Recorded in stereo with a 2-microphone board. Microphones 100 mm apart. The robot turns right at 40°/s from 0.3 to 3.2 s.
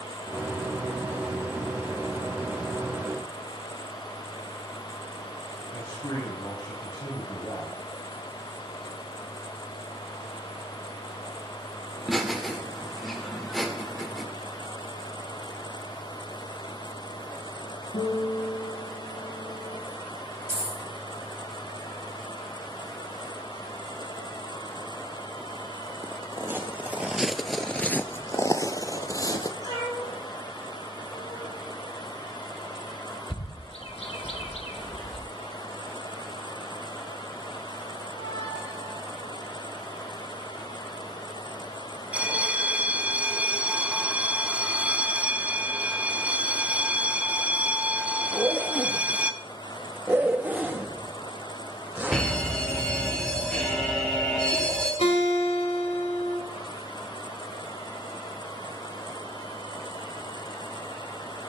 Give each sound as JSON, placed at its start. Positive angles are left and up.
{"t": 5.7, "sound": "a man speaking", "side_deg": 45, "distance_m": 3.5}
{"t": 11.9, "sound": "laughter", "side_deg": 0, "distance_m": 2.0}
{"t": 17.9, "sound": "a guitar", "side_deg": 75, "distance_m": 8.0}
{"t": 20.5, "sound": "a dropped coin", "side_deg": -25, "distance_m": 5.0}
{"t": 26.0, "sound": "footsteps", "side_deg": -25, "distance_m": 1.4}
{"t": 29.6, "sound": "a cat meowing", "side_deg": 45, "distance_m": 6.5}
{"t": 33.3, "sound": "a bird", "side_deg": 85, "distance_m": 1.2}
{"t": 38.0, "sound": "a squeak", "side_deg": 40, "distance_m": 4.5}
{"t": 42.1, "sound": "a bell", "side_deg": -15, "distance_m": 0.9}
{"t": 48.3, "sound": "a zipper", "side_deg": -20, "distance_m": 1.1}
{"t": 52.1, "sound": "a fire alarm", "side_deg": 10, "distance_m": 4.0}
{"t": 55.0, "sound": "a guitar", "side_deg": 70, "distance_m": 1.6}